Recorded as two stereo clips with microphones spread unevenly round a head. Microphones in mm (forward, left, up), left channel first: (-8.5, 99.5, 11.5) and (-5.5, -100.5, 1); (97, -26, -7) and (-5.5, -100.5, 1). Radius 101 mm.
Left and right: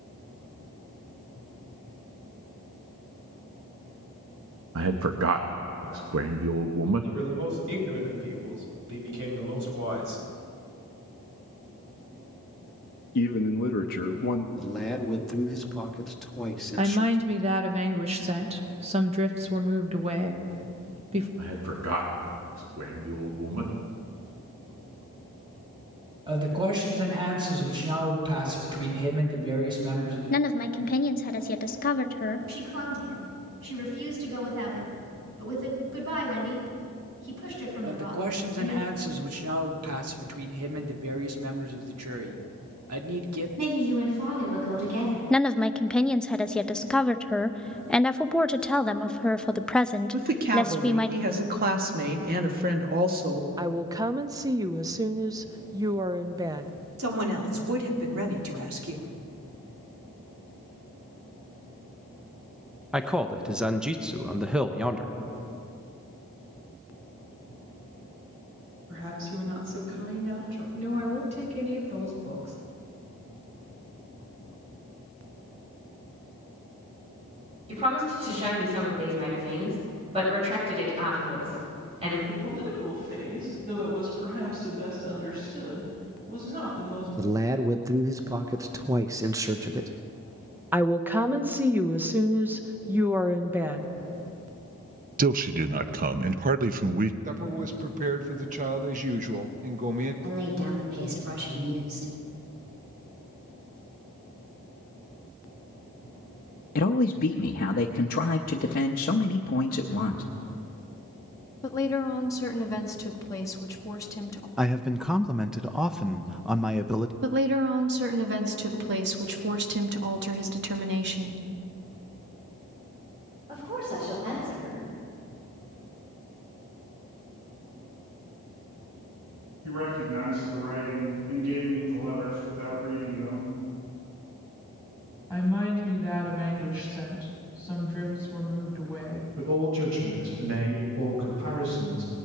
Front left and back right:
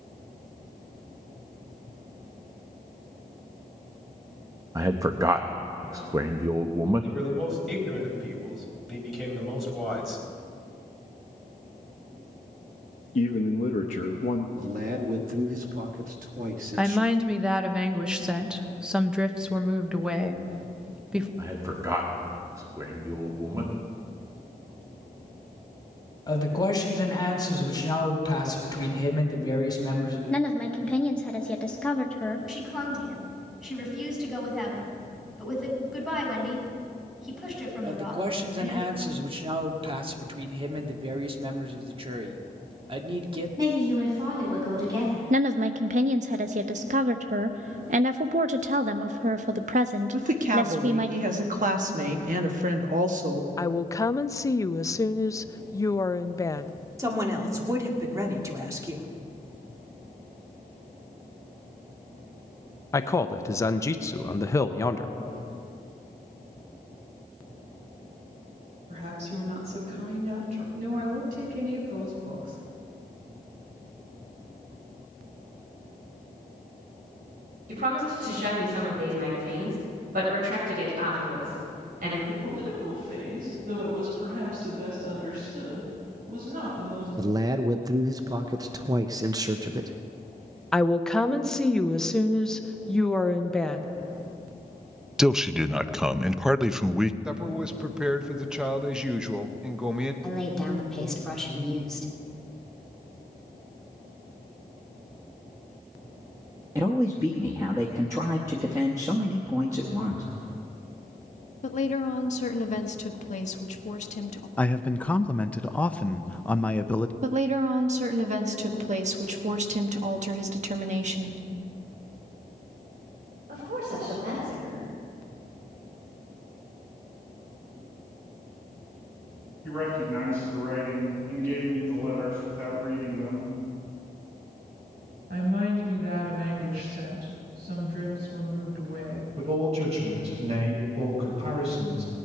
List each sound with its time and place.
4.8 s a man speaking: 75° right, 0.7 m
7.0 s a man speaking: 55° right, 4.5 m
13.2 s a man speaking: 55° left, 0.7 m
14.6 s a man speaking: straight behind, 1.3 m
16.8 s a woman speaking: 60° right, 0.9 m
21.4 s a man speaking: 80° right, 1.9 m
26.3 s a man speaking: 20° right, 3 m
30.3 s a woman speaking: 115° left, 0.8 m
32.5 s a woman speaking: 60° right, 5.5 m
37.8 s a man speaking: 95° right, 1.7 m
43.6 s a woman speaking: 85° right, 5.5 m
45.3 s a woman speaking: straight behind, 0.5 m
50.1 s a woman speaking: 130° right, 1.3 m
53.6 s a woman speaking: 20° right, 0.5 m
57.0 s a woman speaking: 80° right, 2 m
62.9 s a man speaking: 10° right, 0.6 m
68.9 s a woman speaking: 115° right, 5.5 m
70.8 s a woman speaking: 150° right, 6.5 m
77.7 s a woman speaking: 150° right, 5 m
82.3 s a woman speaking: 135° right, 5 m
87.2 s a man speaking: 130° right, 0.5 m
90.7 s a woman speaking: 35° right, 0.7 m
95.2 s a man speaking: 55° right, 0.6 m
97.2 s a man speaking: 60° right, 1.0 m
100.2 s a woman speaking: 50° right, 3 m
106.8 s a man speaking: 140° left, 0.7 m
111.6 s a woman speaking: 15° left, 1.2 m
114.6 s a man speaking: 15° right, 0.5 m
117.2 s a woman speaking: 120° right, 1.3 m
123.5 s a woman speaking: 155° right, 3.5 m
129.6 s a man speaking: 75° right, 6 m
135.3 s a woman speaking: 175° right, 5.5 m
139.4 s a man speaking: 110° right, 6 m